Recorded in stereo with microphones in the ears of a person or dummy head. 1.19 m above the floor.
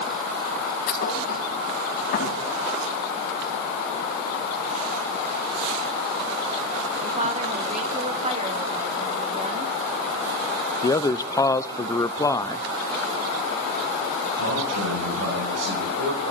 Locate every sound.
0.9 s a thud: 55° left (ahead or behind), 4 m
7.0 s a woman speaking: 35° right (ahead or behind), 1.8 m
10.8 s a man speaking: 20° left (ahead or behind), 0.5 m
14.3 s a man speaking: 75° right (ahead or behind), 5.5 m